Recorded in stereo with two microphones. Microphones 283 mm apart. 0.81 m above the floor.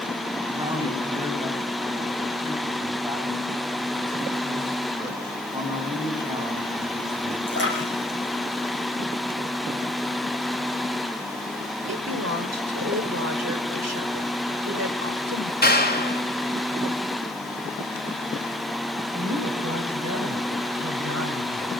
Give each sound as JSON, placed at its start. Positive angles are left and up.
{"t": 0.5, "sound": "a man speaking", "side_deg": -15, "distance_m": 6.5}
{"t": 7.5, "sound": "a splash", "side_deg": 40, "distance_m": 9.0}
{"t": 11.9, "sound": "a woman speaking", "side_deg": -60, "distance_m": 3.0}
{"t": 15.6, "sound": "a clap", "side_deg": 35, "distance_m": 3.5}
{"t": 19.1, "sound": "a woman speaking", "side_deg": -65, "distance_m": 5.0}